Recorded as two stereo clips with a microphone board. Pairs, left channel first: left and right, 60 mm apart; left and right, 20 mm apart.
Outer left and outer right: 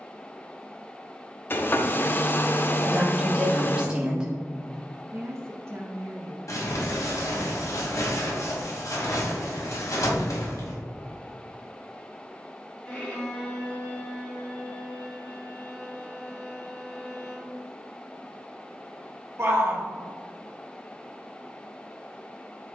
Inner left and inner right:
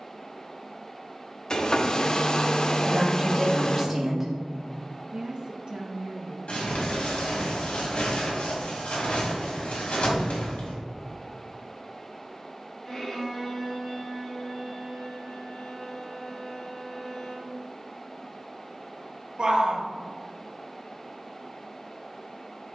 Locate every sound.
1.5 s a hair dryer: 35° left (ahead or behind), 0.5 m
2.9 s a woman speaking: 15° right (ahead or behind), 1.1 m
5.1 s a woman speaking: 50° right (ahead or behind), 0.9 m
6.5 s crumpling: 70° left (ahead or behind), 2.5 m
12.8 s a violin: 20° left (ahead or behind), 1.8 m
19.4 s a shout: 45° right (ahead or behind), 1.1 m